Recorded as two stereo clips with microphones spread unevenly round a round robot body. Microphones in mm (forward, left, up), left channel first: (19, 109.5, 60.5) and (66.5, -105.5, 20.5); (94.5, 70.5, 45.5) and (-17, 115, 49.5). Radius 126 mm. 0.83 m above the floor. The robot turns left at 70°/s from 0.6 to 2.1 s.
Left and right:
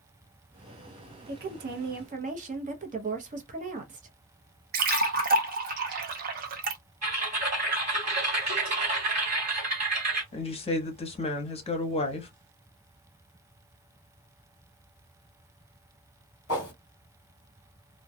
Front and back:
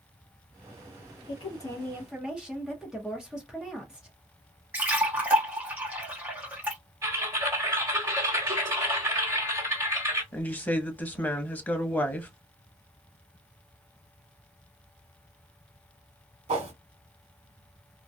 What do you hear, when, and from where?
1.3 s a woman speaking: 55° right, 0.7 m; by 4.2 s 115° right, 0.7 m
4.7 s a splash: 120° right, 0.5 m
7.0 s typing on a keyboard: 135° right, 1.4 m
10.3 s a woman speaking: 45° left, 0.8 m
16.5 s a whoosh: 145° left, 1.2 m